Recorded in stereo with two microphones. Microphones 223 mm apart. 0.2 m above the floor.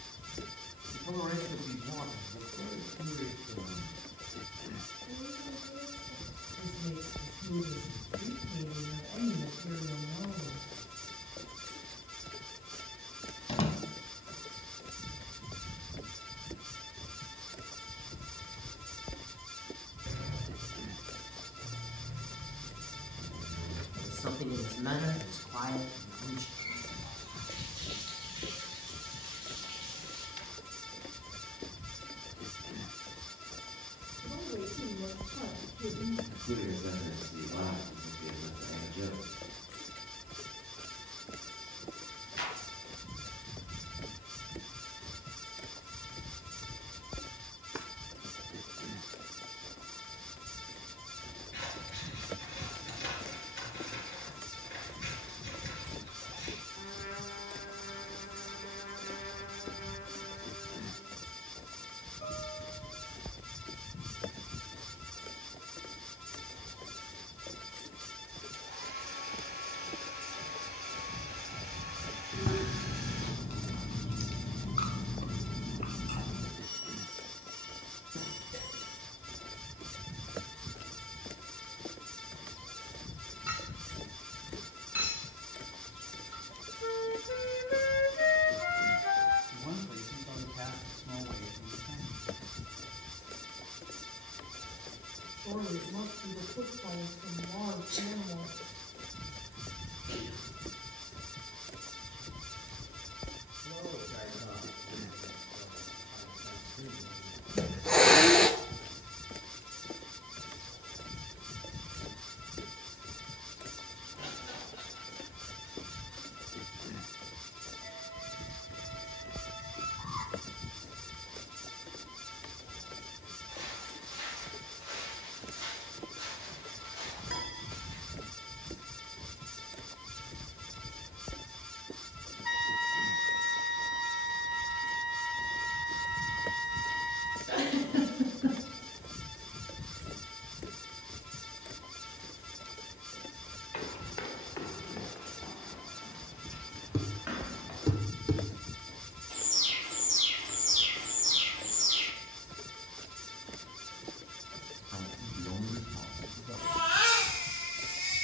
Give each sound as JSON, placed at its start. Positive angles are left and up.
{"t": 0.9, "sound": "a man speaking", "side_deg": 30, "distance_m": 1.2}
{"t": 5.1, "sound": "a woman speaking", "side_deg": -65, "distance_m": 3.5}
{"t": 6.6, "sound": "a woman speaking", "side_deg": -5, "distance_m": 6.0}
{"t": 13.5, "sound": "a door slam", "side_deg": 30, "distance_m": 0.7}
{"t": 20.1, "sound": "a sliding door", "side_deg": -70, "distance_m": 0.7}
{"t": 23.9, "sound": "a man speaking", "side_deg": -15, "distance_m": 1.8}
{"t": 26.6, "sound": "a running tap", "side_deg": -20, "distance_m": 2.5}
{"t": 30.4, "sound": "a ringtone", "side_deg": 35, "distance_m": 1.7}
{"t": 34.2, "sound": "a woman speaking", "side_deg": -20, "distance_m": 5.5}
{"t": 36.2, "sound": "a man speaking", "side_deg": -70, "distance_m": 4.0}
{"t": 42.4, "sound": "a clap", "side_deg": -55, "distance_m": 2.0}
{"t": 47.8, "sound": "a drawer", "side_deg": -10, "distance_m": 0.7}
{"t": 51.5, "sound": "scissors", "side_deg": -55, "distance_m": 3.5}
{"t": 56.7, "sound": "a trumpet", "side_deg": 40, "distance_m": 1.5}
{"t": 62.2, "sound": "a guitar", "side_deg": 30, "distance_m": 1.9}
{"t": 68.5, "sound": "a hair dryer", "side_deg": -50, "distance_m": 1.0}
{"t": 72.3, "sound": "chewing", "side_deg": 40, "distance_m": 1.7}
{"t": 76.6, "sound": "a bell", "side_deg": -45, "distance_m": 3.0}
{"t": 83.5, "sound": "a clink", "side_deg": -10, "distance_m": 1.3}
{"t": 86.8, "sound": "a flute", "side_deg": 80, "distance_m": 0.8}
{"t": 89.5, "sound": "a man speaking", "side_deg": -20, "distance_m": 1.2}
{"t": 95.4, "sound": "a woman speaking", "side_deg": -10, "distance_m": 6.0}
{"t": 97.9, "sound": "a sneeze", "side_deg": -20, "distance_m": 1.5}
{"t": 100.1, "sound": "whispering", "side_deg": -20, "distance_m": 5.0}
{"t": 103.6, "sound": "a man speaking", "side_deg": -65, "distance_m": 3.0}
{"t": 107.5, "sound": "a hiss", "side_deg": 5, "distance_m": 0.5}
{"t": 114.2, "sound": "a rattle", "side_deg": -20, "distance_m": 3.5}
{"t": 117.8, "sound": "a flute", "side_deg": -55, "distance_m": 4.5}
{"t": 120.0, "sound": "a bird", "side_deg": -10, "distance_m": 5.5}
{"t": 123.5, "sound": "footsteps", "side_deg": -20, "distance_m": 4.0}
{"t": 127.3, "sound": "a piano", "side_deg": 65, "distance_m": 1.1}
{"t": 132.4, "sound": "a trumpet", "side_deg": -5, "distance_m": 0.6}
{"t": 137.5, "sound": "a giggle", "side_deg": -55, "distance_m": 1.7}
{"t": 143.7, "sound": "running footsteps", "side_deg": 35, "distance_m": 1.4}
{"t": 146.9, "sound": "a thud", "side_deg": -15, "distance_m": 1.0}
{"t": 149.3, "sound": "an alarm", "side_deg": -35, "distance_m": 1.4}
{"t": 154.9, "sound": "a man speaking", "side_deg": 20, "distance_m": 1.4}
{"t": 156.6, "sound": "a baby crying", "side_deg": -50, "distance_m": 3.5}